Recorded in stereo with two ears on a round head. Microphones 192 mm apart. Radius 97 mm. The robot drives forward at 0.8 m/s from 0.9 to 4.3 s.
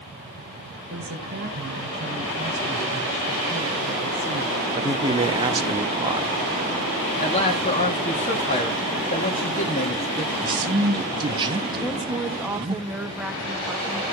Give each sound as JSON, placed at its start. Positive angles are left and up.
{"t": 0.9, "sound": "a woman speaking", "side_deg": -70, "distance_m": 3.0}
{"t": 4.8, "sound": "a man speaking", "side_deg": -20, "distance_m": 0.9}
{"t": 7.2, "sound": "a man speaking", "side_deg": 30, "distance_m": 1.0}
{"t": 10.4, "sound": "a man speaking", "side_deg": -20, "distance_m": 1.1}
{"t": 11.8, "sound": "a woman speaking", "side_deg": -5, "distance_m": 1.1}